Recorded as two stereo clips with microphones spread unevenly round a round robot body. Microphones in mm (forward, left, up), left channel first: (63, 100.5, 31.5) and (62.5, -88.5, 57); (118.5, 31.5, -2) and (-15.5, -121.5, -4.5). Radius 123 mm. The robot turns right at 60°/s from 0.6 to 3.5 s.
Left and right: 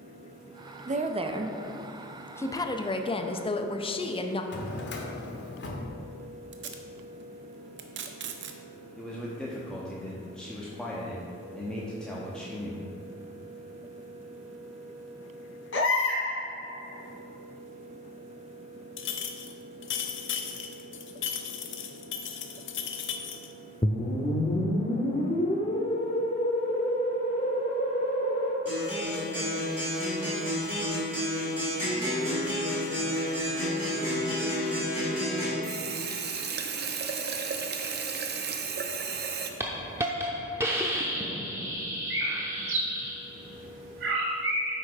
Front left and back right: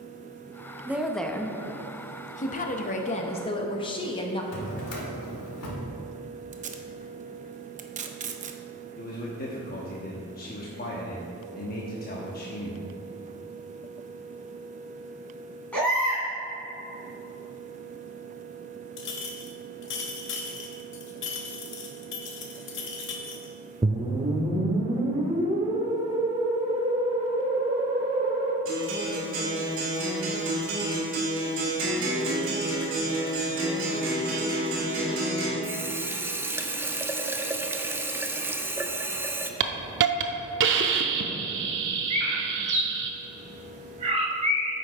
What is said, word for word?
There, there. He patted her again as though it were she and not... It was with difficulty that she was quieted and made to tell what she knew.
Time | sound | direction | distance
0.9 | a woman speaking | 60° right | 0.6 m
4.5 | a drawer | 65° left | 1.2 m
6.5 | tape being pulled | 85° right | 0.7 m
9.0 | a man speaking | 5° left | 1.0 m
15.7 | a baby crying | 135° left | 2 m
19.0 | a clink | 95° left | 0.7 m
23.8 | a whoosh | 160° left | 0.7 m
28.6 | a guitar | 175° right | 2 m
35.6 | a running tap | 50° right | 0.7 m
39.6 | a hiss | 165° right | 0.5 m
42.1 | a bird | 75° right | 1.8 m